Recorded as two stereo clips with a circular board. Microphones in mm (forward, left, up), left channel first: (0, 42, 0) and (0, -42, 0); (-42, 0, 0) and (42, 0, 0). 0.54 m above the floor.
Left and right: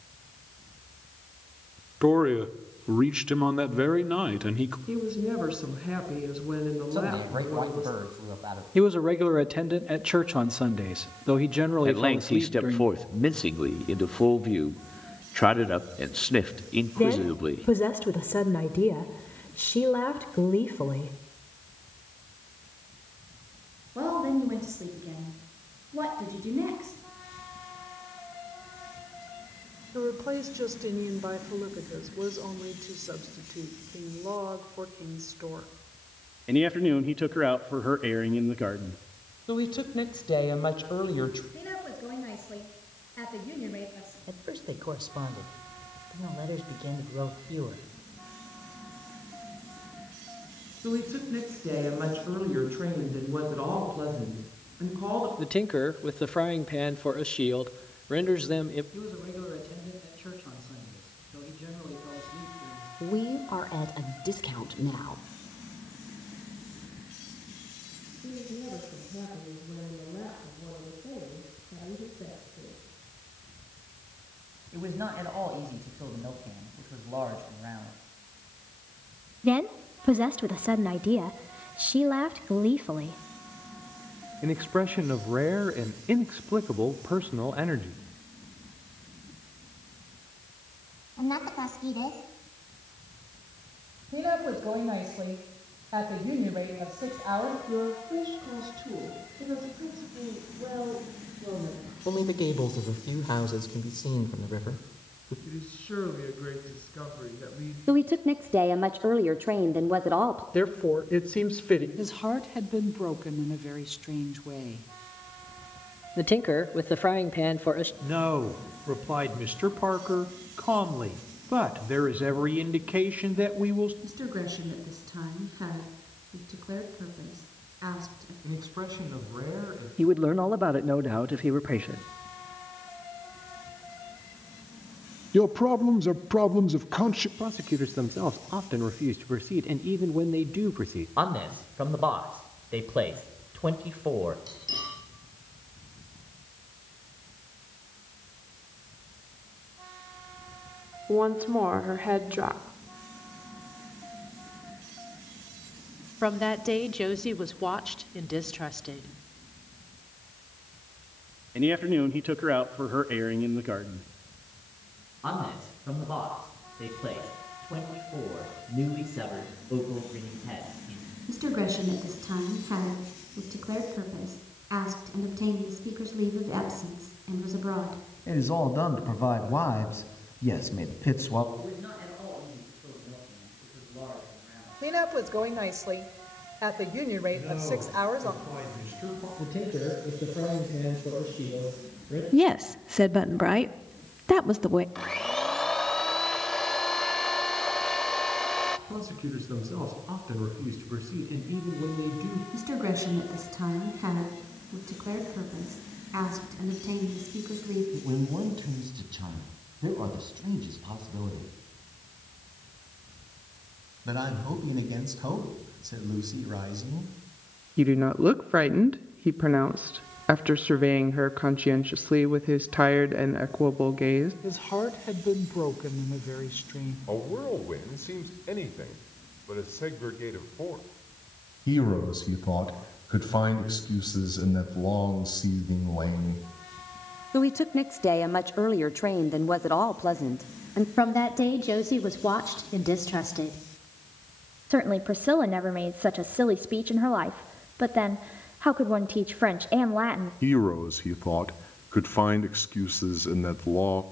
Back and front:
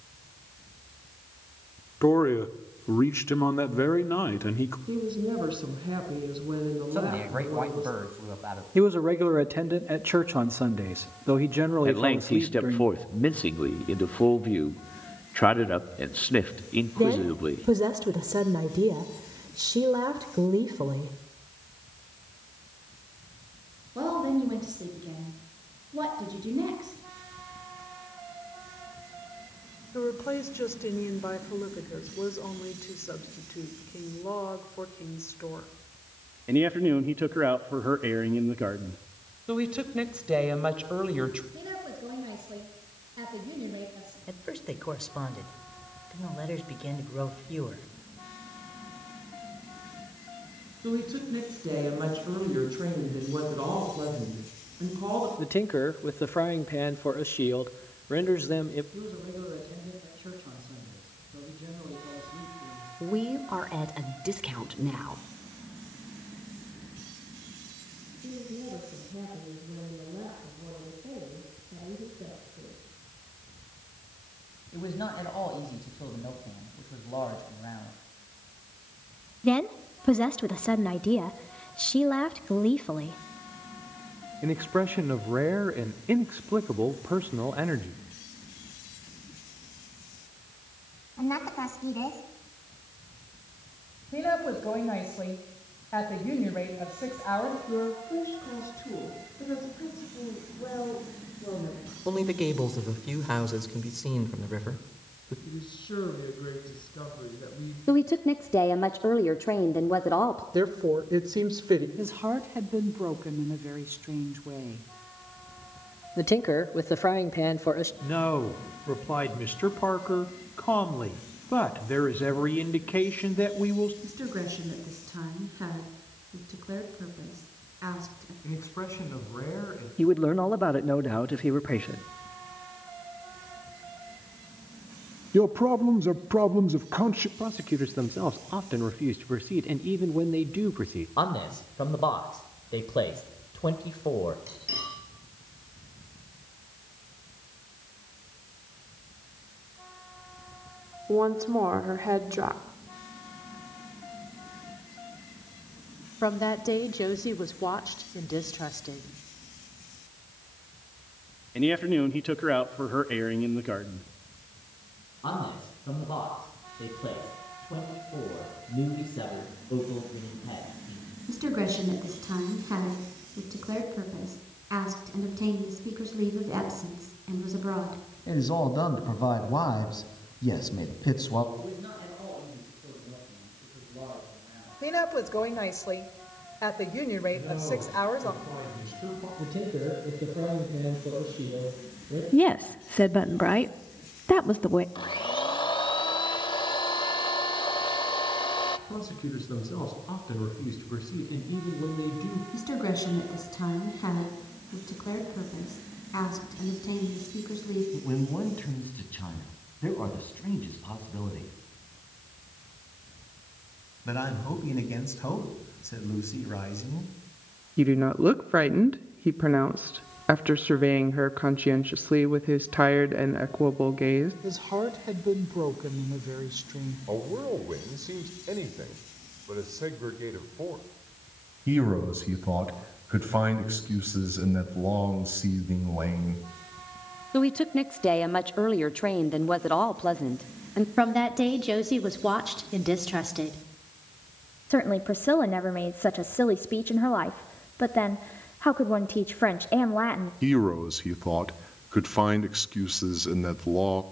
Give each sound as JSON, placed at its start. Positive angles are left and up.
{"t": 2.0, "sound": "a man speaking", "azimuth_deg": -160, "distance_m": 1.1}
{"t": 4.9, "sound": "a woman speaking", "azimuth_deg": -10, "distance_m": 4.5}
{"t": 6.9, "sound": "a man speaking", "azimuth_deg": -65, "distance_m": 3.5}
{"t": 8.8, "sound": "a man speaking", "azimuth_deg": -20, "distance_m": 0.9}
{"t": 11.8, "sound": "a man speaking", "azimuth_deg": 160, "distance_m": 0.9}
{"t": 17.0, "sound": "a woman speaking", "azimuth_deg": 25, "distance_m": 1.5}
{"t": 23.9, "sound": "a woman speaking", "azimuth_deg": -35, "distance_m": 9.0}
{"t": 29.9, "sound": "a woman speaking", "azimuth_deg": -130, "distance_m": 2.0}
{"t": 36.5, "sound": "a man speaking", "azimuth_deg": -15, "distance_m": 0.7}
{"t": 39.5, "sound": "a woman speaking", "azimuth_deg": 75, "distance_m": 2.5}
{"t": 41.5, "sound": "a woman speaking", "azimuth_deg": 25, "distance_m": 8.0}
{"t": 44.3, "sound": "a man speaking", "azimuth_deg": -95, "distance_m": 2.0}
{"t": 50.8, "sound": "a woman speaking", "azimuth_deg": -30, "distance_m": 8.5}
{"t": 55.4, "sound": "a man speaking", "azimuth_deg": 160, "distance_m": 0.9}
{"t": 58.9, "sound": "a man speaking", "azimuth_deg": 5, "distance_m": 7.0}
{"t": 63.0, "sound": "a woman speaking", "azimuth_deg": 80, "distance_m": 1.6}
{"t": 68.2, "sound": "a woman speaking", "azimuth_deg": 25, "distance_m": 7.0}
{"t": 74.7, "sound": "a man speaking", "azimuth_deg": -145, "distance_m": 2.5}
{"t": 79.4, "sound": "a woman speaking", "azimuth_deg": -125, "distance_m": 0.7}
{"t": 84.4, "sound": "a man speaking", "azimuth_deg": -40, "distance_m": 0.7}
{"t": 91.2, "sound": "a woman speaking", "azimuth_deg": 125, "distance_m": 3.5}
{"t": 94.1, "sound": "a woman speaking", "azimuth_deg": -120, "distance_m": 3.5}
{"t": 97.7, "sound": "a woman speaking", "azimuth_deg": -125, "distance_m": 9.5}
{"t": 102.0, "sound": "a man speaking", "azimuth_deg": 90, "distance_m": 2.5}
{"t": 105.5, "sound": "a woman speaking", "azimuth_deg": 160, "distance_m": 5.0}
{"t": 107.9, "sound": "a woman speaking", "azimuth_deg": -145, "distance_m": 1.0}
{"t": 110.5, "sound": "a woman speaking", "azimuth_deg": 15, "distance_m": 1.7}
{"t": 112.0, "sound": "a woman speaking", "azimuth_deg": -10, "distance_m": 1.2}
{"t": 116.2, "sound": "a man speaking", "azimuth_deg": 145, "distance_m": 0.9}
{"t": 118.0, "sound": "a man speaking", "azimuth_deg": -140, "distance_m": 1.4}
{"t": 124.0, "sound": "a woman speaking", "azimuth_deg": -50, "distance_m": 5.0}
{"t": 128.4, "sound": "a man speaking", "azimuth_deg": -125, "distance_m": 4.5}
{"t": 130.0, "sound": "a man speaking", "azimuth_deg": -125, "distance_m": 0.8}
{"t": 135.3, "sound": "a man speaking", "azimuth_deg": -5, "distance_m": 0.7}
{"t": 137.4, "sound": "a man speaking", "azimuth_deg": -50, "distance_m": 0.8}
{"t": 141.2, "sound": "a man speaking", "azimuth_deg": -160, "distance_m": 1.7}
{"t": 144.5, "sound": "cutlery clinking", "azimuth_deg": -55, "distance_m": 8.0}
{"t": 151.1, "sound": "a woman speaking", "azimuth_deg": -30, "distance_m": 1.5}
{"t": 156.2, "sound": "a woman speaking", "azimuth_deg": 175, "distance_m": 1.1}
{"t": 161.6, "sound": "a man speaking", "azimuth_deg": -100, "distance_m": 0.8}
{"t": 165.2, "sound": "a man speaking", "azimuth_deg": -175, "distance_m": 8.0}
{"t": 171.3, "sound": "a woman speaking", "azimuth_deg": -45, "distance_m": 6.5}
{"t": 178.3, "sound": "a man speaking", "azimuth_deg": 150, "distance_m": 3.5}
{"t": 181.6, "sound": "a man speaking", "azimuth_deg": -20, "distance_m": 9.5}
{"t": 184.8, "sound": "a woman speaking", "azimuth_deg": -135, "distance_m": 2.0}
{"t": 187.3, "sound": "a man speaking", "azimuth_deg": -30, "distance_m": 9.5}
{"t": 189.4, "sound": "a man speaking", "azimuth_deg": 20, "distance_m": 7.5}
{"t": 192.3, "sound": "a woman speaking", "azimuth_deg": -155, "distance_m": 0.8}
{"t": 194.9, "sound": "a blender", "azimuth_deg": 175, "distance_m": 1.1}
{"t": 198.9, "sound": "a man speaking", "azimuth_deg": -140, "distance_m": 6.0}
{"t": 202.5, "sound": "a woman speaking", "azimuth_deg": -140, "distance_m": 6.0}
{"t": 207.9, "sound": "a man speaking", "azimuth_deg": -110, "distance_m": 5.0}
{"t": 214.1, "sound": "a man speaking", "azimuth_deg": -125, "distance_m": 4.0}
{"t": 217.8, "sound": "a woman speaking", "azimuth_deg": -45, "distance_m": 0.7}
{"t": 224.4, "sound": "a woman speaking", "azimuth_deg": 30, "distance_m": 1.3}
{"t": 227.1, "sound": "a man speaking", "azimuth_deg": 35, "distance_m": 2.0}
{"t": 231.7, "sound": "a man speaking", "azimuth_deg": 60, "distance_m": 2.5}
{"t": 237.3, "sound": "a woman speaking", "azimuth_deg": 115, "distance_m": 0.8}
{"t": 241.0, "sound": "a woman speaking", "azimuth_deg": 85, "distance_m": 1.4}
{"t": 244.7, "sound": "a woman speaking", "azimuth_deg": -140, "distance_m": 0.8}
{"t": 250.4, "sound": "a man speaking", "azimuth_deg": 80, "distance_m": 0.7}